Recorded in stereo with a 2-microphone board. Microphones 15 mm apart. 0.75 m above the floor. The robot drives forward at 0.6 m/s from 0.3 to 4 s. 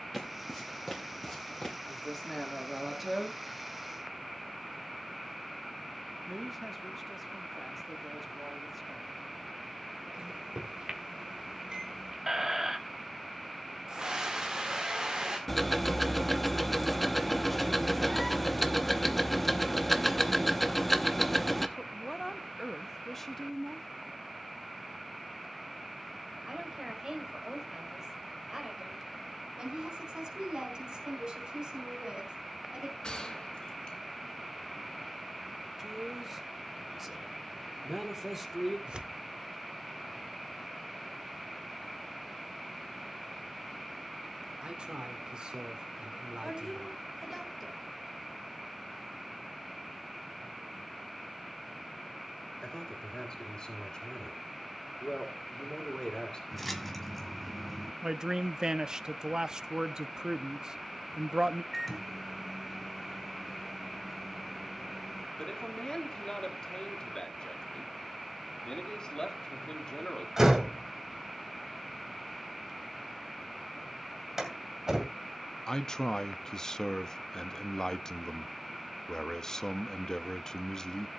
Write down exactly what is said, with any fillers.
Is this man a relative? News has reached us from France that there is war with Spain. But what on earth was she doing there? I don't care a hang for old fellows. That I don't. And he has successfully learned to distinguish a few small words, like a... Jews, manifestly... I try to serve and enlighten. Are you a doctor? I thought that perhaps getting so much money... Well, you know the way it is. My dream vanished at the last words of Prudence and brought me... But if a man cannot obtain to that judgment, then it is left to him generally. I try to serve and enlighten them, whereas some endeavor to mislead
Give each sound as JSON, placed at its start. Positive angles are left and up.
{"t": 0.1, "sound": "footsteps", "side_deg": -5, "distance_m": 3.0}
{"t": 1.9, "sound": "a woman speaking", "side_deg": -5, "distance_m": 2.0}
{"t": 6.2, "sound": "a man speaking", "side_deg": 0, "distance_m": 1.5}
{"t": 10.1, "sound": "a microwave", "side_deg": -65, "distance_m": 2.0}
{"t": 12.3, "sound": "a squeak", "side_deg": -30, "distance_m": 0.7}
{"t": 13.9, "sound": "a scream", "side_deg": -45, "distance_m": 2.0}
{"t": 15.5, "sound": "ticking", "side_deg": 5, "distance_m": 0.9}
{"t": 21.8, "sound": "a woman speaking", "side_deg": 15, "distance_m": 0.6}
{"t": 26.4, "sound": "a woman speaking", "side_deg": -40, "distance_m": 3.0}
{"t": 29.6, "sound": "a woman speaking", "side_deg": -70, "distance_m": 4.0}
{"t": 33.0, "sound": "a gunshot", "side_deg": 75, "distance_m": 2.5}
{"t": 35.8, "sound": "a man speaking", "side_deg": -15, "distance_m": 1.8}
{"t": 38.9, "sound": "tearing paper", "side_deg": -75, "distance_m": 0.7}
{"t": 44.6, "sound": "a man speaking", "side_deg": -70, "distance_m": 1.8}
{"t": 46.4, "sound": "a woman speaking", "side_deg": -10, "distance_m": 3.5}
{"t": 52.6, "sound": "a man speaking", "side_deg": 60, "distance_m": 2.5}
{"t": 56.5, "sound": "a splash", "side_deg": 5, "distance_m": 2.0}
{"t": 58.0, "sound": "a man speaking", "side_deg": -50, "distance_m": 0.6}
{"t": 61.7, "sound": "a microwave", "side_deg": -10, "distance_m": 1.6}
{"t": 65.4, "sound": "a man speaking", "side_deg": 55, "distance_m": 1.8}
{"t": 70.4, "sound": "a door slam", "side_deg": -30, "distance_m": 2.5}
{"t": 75.7, "sound": "a man speaking", "side_deg": 40, "distance_m": 0.7}